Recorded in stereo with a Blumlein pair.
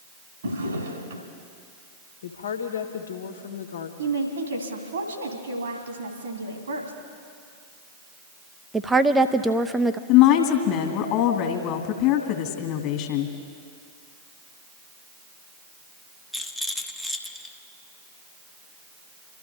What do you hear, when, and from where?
0.4 s a drawer: 65° right, 2.5 m
2.2 s a woman speaking: 70° left, 1.5 m
4.0 s a woman speaking: 70° right, 2.5 m
8.7 s a woman speaking: 10° right, 0.8 m
10.1 s a woman speaking: 40° left, 2 m
16.3 s a rattle: 5° left, 1.0 m